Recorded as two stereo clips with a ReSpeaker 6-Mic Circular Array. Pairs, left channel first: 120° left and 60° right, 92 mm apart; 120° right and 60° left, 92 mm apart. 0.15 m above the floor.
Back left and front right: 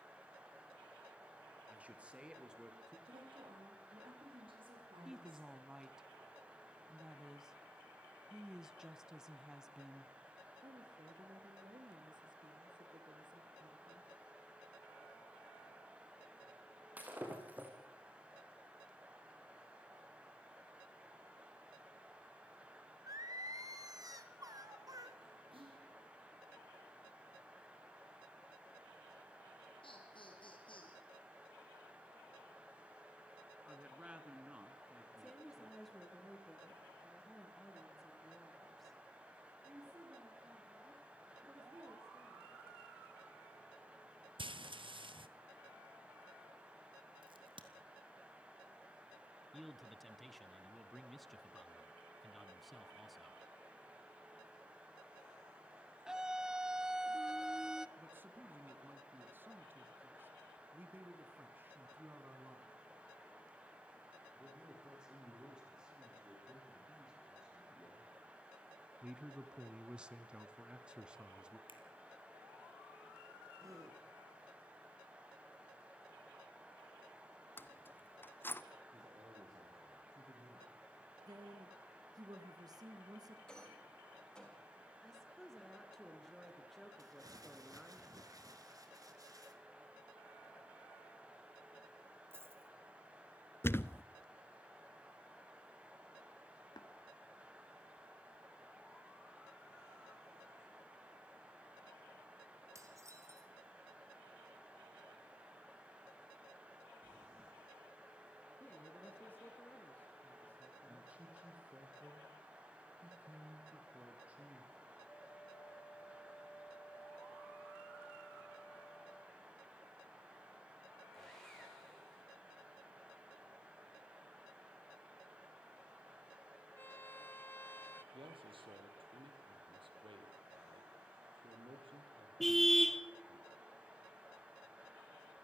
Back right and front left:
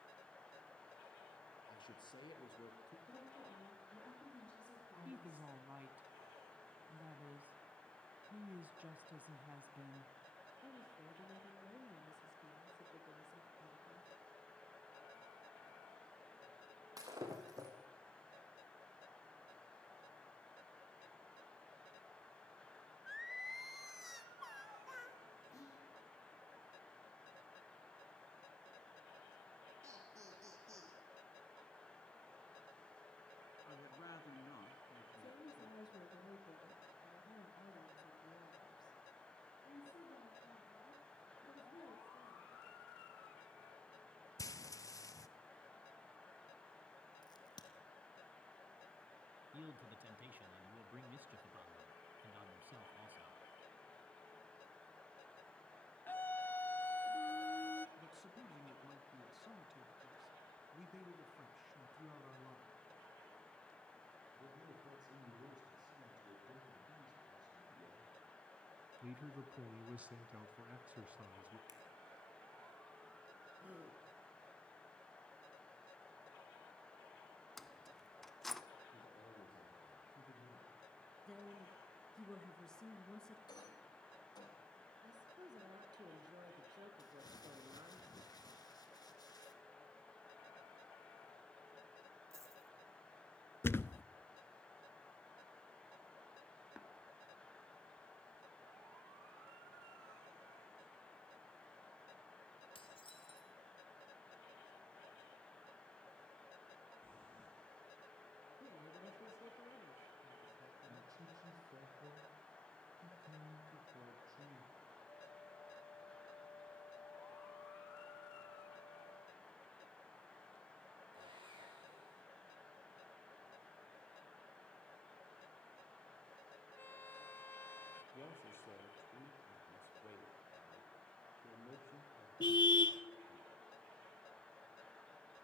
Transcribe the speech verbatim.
I should say it was worth Keith is all right. That is, he is just as he has been. I'm afraid you never know me, Missus B, said the girls in I would rather not. Sammy's eyes were very big, and had an audience of yours. And so that I was really excited. Yield to the temptation, and you will bring mischief upon them, and on yourself also. But supposing it might be a solitary place, we bathe it afresh and clear out our love. Peter the pony was sent out for exercise. Then you will have received once a... I suppose I ought to enjoy the joke of what's going on. He also said three times great to make you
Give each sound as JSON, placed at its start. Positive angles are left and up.
{"t": 1.7, "sound": "a man speaking", "azimuth_deg": -135, "distance_m": 3.5}
{"t": 3.1, "sound": "a woman speaking", "azimuth_deg": -45, "distance_m": 10.0}
{"t": 5.0, "sound": "a woman speaking", "azimuth_deg": 15, "distance_m": 1.1}
{"t": 10.6, "sound": "a woman speaking", "azimuth_deg": -35, "distance_m": 3.5}
{"t": 17.0, "sound": "breaking glass", "azimuth_deg": 10, "distance_m": 5.0}
{"t": 23.1, "sound": "singing", "azimuth_deg": -30, "distance_m": 2.0}
{"t": 25.5, "sound": "whispering", "azimuth_deg": -65, "distance_m": 8.0}
{"t": 29.8, "sound": "laughter", "azimuth_deg": 115, "distance_m": 4.0}
{"t": 33.7, "sound": "a woman speaking", "azimuth_deg": -130, "distance_m": 2.0}
{"t": 35.2, "sound": "a woman speaking", "azimuth_deg": -155, "distance_m": 4.5}
{"t": 39.6, "sound": "a woman speaking", "azimuth_deg": -120, "distance_m": 5.0}
{"t": 44.4, "sound": "frying", "azimuth_deg": -70, "distance_m": 1.1}
{"t": 47.2, "sound": "a crack", "azimuth_deg": -85, "distance_m": 2.5}
{"t": 49.5, "sound": "a man speaking", "azimuth_deg": 30, "distance_m": 1.1}
{"t": 56.1, "sound": "a scream", "azimuth_deg": -130, "distance_m": 1.1}
{"t": 58.0, "sound": "a man speaking", "azimuth_deg": -30, "distance_m": 1.7}
{"t": 64.3, "sound": "a man speaking", "azimuth_deg": 20, "distance_m": 9.5}
{"t": 69.0, "sound": "a man speaking", "azimuth_deg": 5, "distance_m": 1.2}
{"t": 71.7, "sound": "a finger snap", "azimuth_deg": 100, "distance_m": 3.5}
{"t": 73.6, "sound": "a gasp", "azimuth_deg": -15, "distance_m": 3.5}
{"t": 77.6, "sound": "keys jangling", "azimuth_deg": 155, "distance_m": 1.1}
{"t": 78.9, "sound": "a man speaking", "azimuth_deg": -105, "distance_m": 6.5}
{"t": 81.3, "sound": "a woman speaking", "azimuth_deg": -40, "distance_m": 2.5}
{"t": 83.5, "sound": "a rattle", "azimuth_deg": -160, "distance_m": 5.5}
{"t": 85.0, "sound": "a woman speaking", "azimuth_deg": 35, "distance_m": 3.0}
{"t": 87.0, "sound": "crumpling", "azimuth_deg": -95, "distance_m": 2.5}
{"t": 92.3, "sound": "a dropped coin", "azimuth_deg": 5, "distance_m": 2.5}
{"t": 93.6, "sound": "a thud", "azimuth_deg": 180, "distance_m": 0.5}
{"t": 96.8, "sound": "tapping", "azimuth_deg": 135, "distance_m": 2.5}
{"t": 102.8, "sound": "dishes clattering", "azimuth_deg": -115, "distance_m": 4.0}
{"t": 107.0, "sound": "crumpling", "azimuth_deg": 45, "distance_m": 9.5}
{"t": 108.6, "sound": "a man speaking", "azimuth_deg": -175, "distance_m": 2.5}
{"t": 110.9, "sound": "a man speaking", "azimuth_deg": 15, "distance_m": 4.5}
{"t": 115.1, "sound": "a flute", "azimuth_deg": -175, "distance_m": 1.9}
{"t": 121.1, "sound": "sawing", "azimuth_deg": 35, "distance_m": 6.0}
{"t": 126.8, "sound": "a violin", "azimuth_deg": 180, "distance_m": 0.7}
{"t": 128.1, "sound": "a man speaking", "azimuth_deg": -60, "distance_m": 3.5}
{"t": 132.4, "sound": "a car horn", "azimuth_deg": -155, "distance_m": 2.0}